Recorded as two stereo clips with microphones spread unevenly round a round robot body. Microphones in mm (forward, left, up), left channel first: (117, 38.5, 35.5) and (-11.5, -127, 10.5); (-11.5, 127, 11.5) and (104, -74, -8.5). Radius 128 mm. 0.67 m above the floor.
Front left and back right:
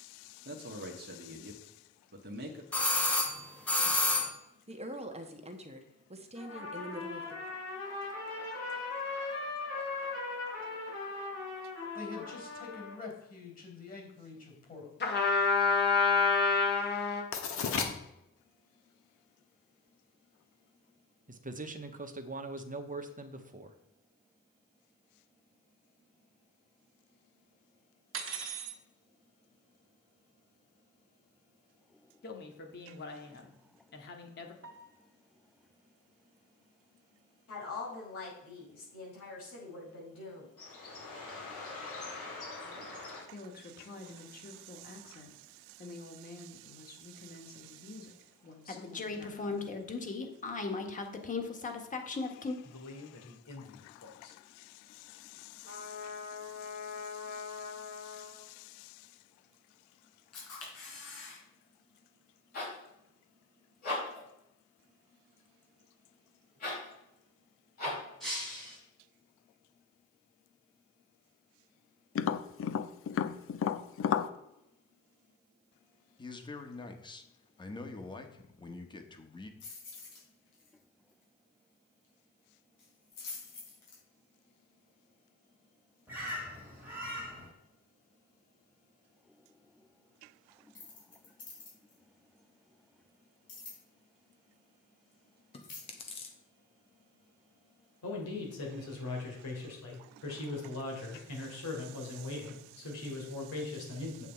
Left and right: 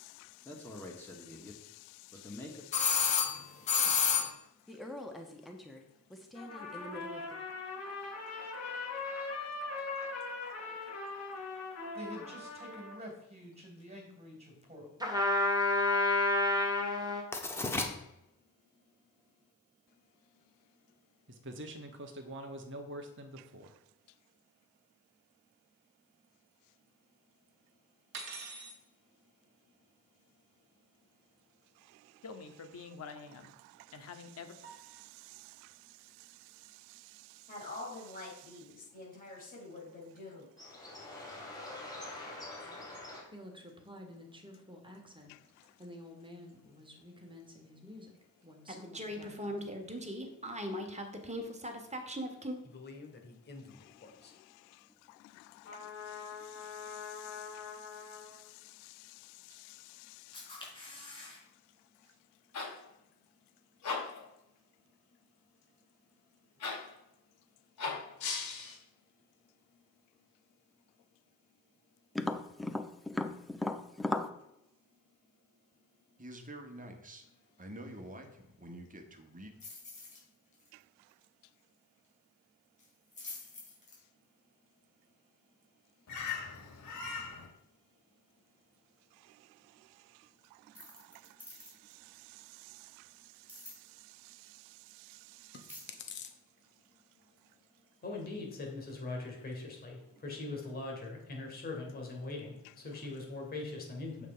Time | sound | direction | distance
0.5 | a man speaking | 155° right | 1.0 m
2.7 | a doorbell | 140° left | 1.1 m
4.7 | a woman speaking | 145° right | 1.1 m
6.3 | a trumpet | 100° left | 4 m
11.9 | a man speaking | straight ahead | 3.5 m
15.0 | a trumpet | 10° left | 2.0 m
17.3 | writing | 40° left | 1.4 m
21.3 | a man speaking | 90° right | 0.8 m
28.1 | cutlery clinking | 110° right | 1.3 m
32.2 | a man speaking | 105° left | 1.2 m
34.6 | a piano | 105° right | 1.2 m
37.5 | a woman speaking | 65° left | 5 m
40.6 | a bird | 45° left | 4 m
43.3 | a woman speaking | 5° left | 2 m
48.7 | a woman speaking | straight ahead | 1.7 m
52.6 | a man speaking | 75° left | 1.9 m
55.6 | a trumpet | 100° left | 2.5 m
60.3 | a camera shutter | 50° left | 4 m
62.5 | a zipper | 110° left | 4.5 m
68.2 | breaking glass | 140° left | 2.5 m
72.2 | tapping | 30° left | 0.6 m
76.2 | a man speaking | 15° right | 1.4 m
79.6 | keys jangling | 60° left | 4 m
86.1 | a bird | 150° left | 1.6 m
90.8 | keys jangling | 20° left | 4.5 m
95.5 | chewing | 110° left | 1.0 m
98.0 | a man speaking | 70° left | 3 m